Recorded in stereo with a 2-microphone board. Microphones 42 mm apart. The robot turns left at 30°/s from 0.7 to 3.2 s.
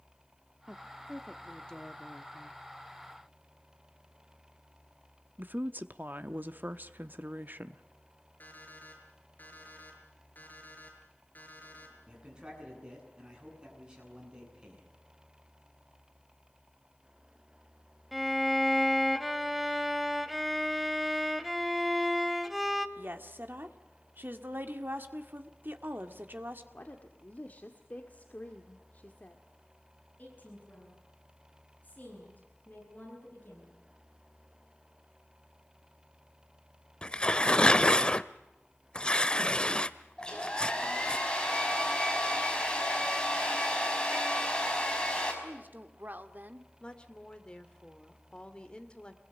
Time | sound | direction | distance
0.7 | a woman speaking | 170° right | 1.0 m
5.4 | a woman speaking | 50° right (ahead or behind) | 0.8 m
8.4 | an alarm clock | 45° left (ahead or behind) | 5.5 m
12.1 | a man speaking | 20° right (ahead or behind) | 8.5 m
18.1 | a violin | centre (ahead or behind) | 1.1 m
23.0 | a woman speaking | 55° right (ahead or behind) | 2 m
26.7 | a woman speaking | 45° left (ahead or behind) | 1.6 m
30.2 | a woman speaking | 40° left (ahead or behind) | 9.5 m
37.0 | tearing paper | 25° left (ahead or behind) | 0.7 m
40.2 | a hair dryer | 20° left (ahead or behind) | 5.5 m
45.4 | a woman speaking | 50° right (ahead or behind) | 1.7 m
46.8 | a woman speaking | 25° left (ahead or behind) | 2 m